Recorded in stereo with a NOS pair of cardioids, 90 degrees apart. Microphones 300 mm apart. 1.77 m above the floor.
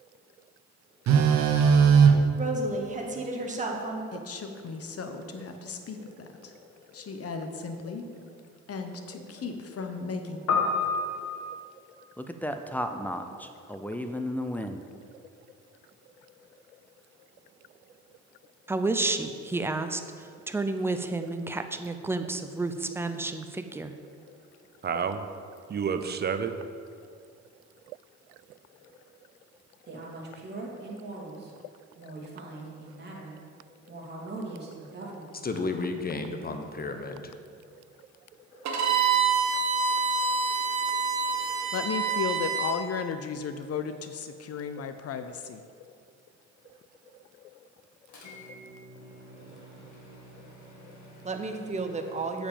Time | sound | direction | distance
1.1 | a phone buzzing | 65° right | 0.8 m
2.4 | a woman speaking | 25° right | 1.8 m
4.1 | a woman speaking | 50° left | 1.1 m
10.5 | a piano | 55° left | 1.7 m
12.2 | a man speaking | 5° left | 0.6 m
18.7 | a woman speaking | 10° right | 0.7 m
24.8 | a man speaking | 35° right | 0.7 m
29.9 | a woman speaking | 35° right | 3 m
35.3 | a man speaking | 30° left | 1.0 m
38.6 | a violin | 65° right | 1.7 m
41.7 | a woman speaking | 55° left | 0.6 m
48.1 | a microwave | 70° left | 2 m
51.2 | a woman speaking | 25° right | 1.1 m